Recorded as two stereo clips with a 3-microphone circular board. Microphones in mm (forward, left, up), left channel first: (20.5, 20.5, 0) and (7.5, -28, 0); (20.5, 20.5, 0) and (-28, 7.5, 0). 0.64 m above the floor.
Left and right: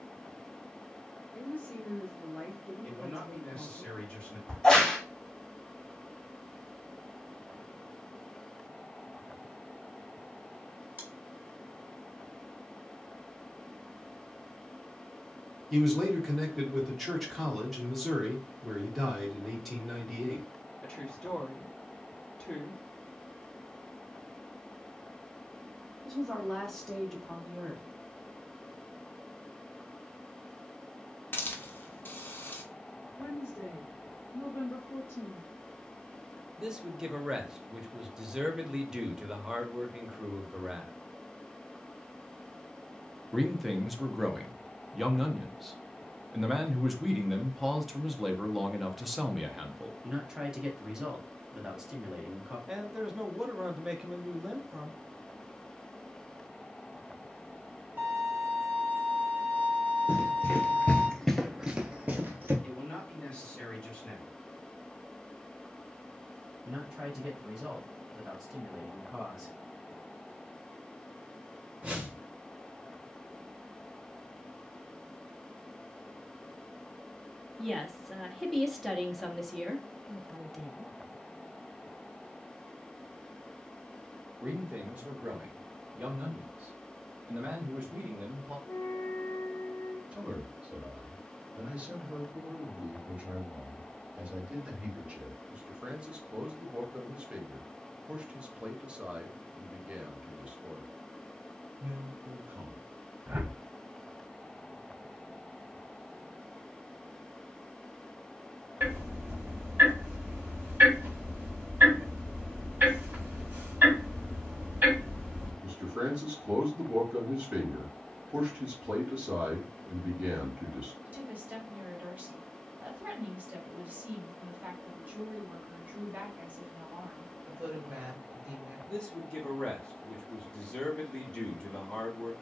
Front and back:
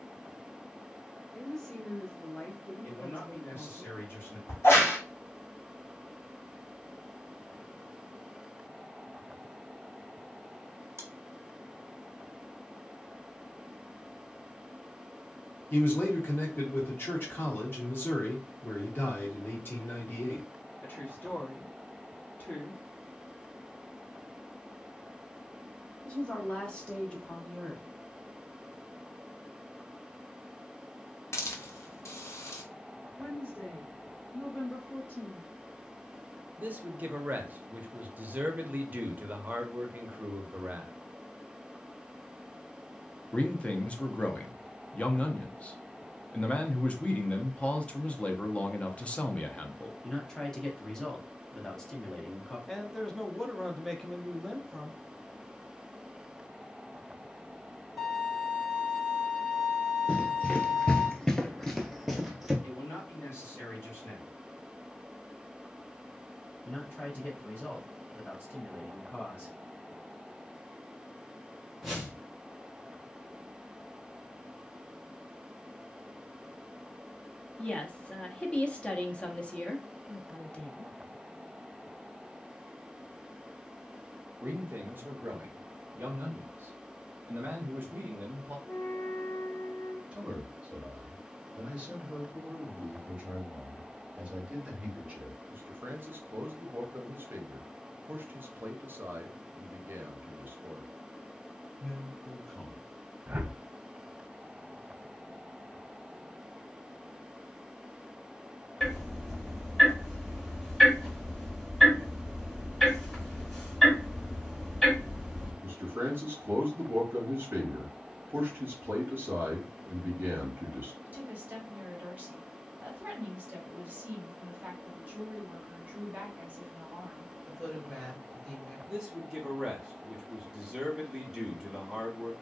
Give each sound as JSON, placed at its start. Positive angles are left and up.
{"t": 1.3, "sound": "a woman speaking", "azimuth_deg": 95, "distance_m": 0.9}
{"t": 2.8, "sound": "a man speaking", "azimuth_deg": 15, "distance_m": 1.7}
{"t": 4.5, "sound": "a crack", "azimuth_deg": 0, "distance_m": 1.5}
{"t": 11.0, "sound": "chewing", "azimuth_deg": -150, "distance_m": 0.9}
{"t": 15.7, "sound": "a man speaking", "azimuth_deg": -15, "distance_m": 1.3}
{"t": 20.8, "sound": "a woman speaking", "azimuth_deg": 10, "distance_m": 1.3}
{"t": 26.1, "sound": "a woman speaking", "azimuth_deg": 0, "distance_m": 0.9}
{"t": 31.3, "sound": "a hiss", "azimuth_deg": 30, "distance_m": 0.6}
{"t": 33.2, "sound": "a woman speaking", "azimuth_deg": 60, "distance_m": 1.1}
{"t": 36.6, "sound": "a man speaking", "azimuth_deg": -175, "distance_m": 0.6}
{"t": 43.3, "sound": "a man speaking", "azimuth_deg": -15, "distance_m": 0.6}
{"t": 50.0, "sound": "a man speaking", "azimuth_deg": -45, "distance_m": 0.8}
{"t": 52.7, "sound": "a man speaking", "azimuth_deg": -50, "distance_m": 0.6}
{"t": 58.0, "sound": "a violin", "azimuth_deg": -85, "distance_m": 1.6}
{"t": 60.1, "sound": "running footsteps", "azimuth_deg": 75, "distance_m": 0.9}
{"t": 62.6, "sound": "a man speaking", "azimuth_deg": 5, "distance_m": 1.7}
{"t": 66.7, "sound": "a man speaking", "azimuth_deg": -30, "distance_m": 1.0}
{"t": 71.8, "sound": "a whoosh", "azimuth_deg": -80, "distance_m": 1.2}
{"t": 77.6, "sound": "a woman speaking", "azimuth_deg": -10, "distance_m": 0.7}
{"t": 84.4, "sound": "a man speaking", "azimuth_deg": -150, "distance_m": 0.7}
{"t": 88.7, "sound": "a flute", "azimuth_deg": 70, "distance_m": 0.5}
{"t": 90.1, "sound": "a man speaking", "azimuth_deg": -120, "distance_m": 1.2}
{"t": 95.5, "sound": "a man speaking", "azimuth_deg": -160, "distance_m": 0.7}
{"t": 101.8, "sound": "a man speaking", "azimuth_deg": -65, "distance_m": 0.8}
{"t": 103.3, "sound": "a whoosh", "azimuth_deg": -130, "distance_m": 0.6}
{"t": 108.8, "sound": "ticking", "azimuth_deg": -65, "distance_m": 1.6}
{"t": 115.6, "sound": "a man speaking", "azimuth_deg": -155, "distance_m": 1.0}
{"t": 121.0, "sound": "a woman speaking", "azimuth_deg": -130, "distance_m": 1.3}
{"t": 127.5, "sound": "a woman speaking", "azimuth_deg": -65, "distance_m": 1.6}
{"t": 128.9, "sound": "a man speaking", "azimuth_deg": 115, "distance_m": 1.2}